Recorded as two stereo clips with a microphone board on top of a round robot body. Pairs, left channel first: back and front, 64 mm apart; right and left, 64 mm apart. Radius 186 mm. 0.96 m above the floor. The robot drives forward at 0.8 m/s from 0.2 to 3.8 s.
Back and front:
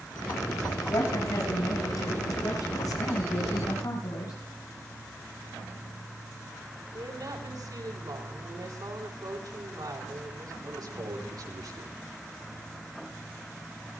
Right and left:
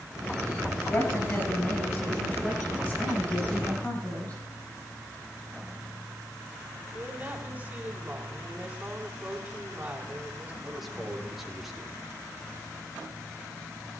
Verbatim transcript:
Reference has been made to the introduction of spelling bee in vocabulary. You're not receiving long unless someone approaching you either. I was calling to receive.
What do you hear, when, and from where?
0.9 s a woman speaking: 150° right, 8.5 m; by 4.4 s 155° right, 10.5 m
6.9 s a woman speaking: 25° left, 4.5 m
10.6 s a man speaking: 5° left, 2.5 m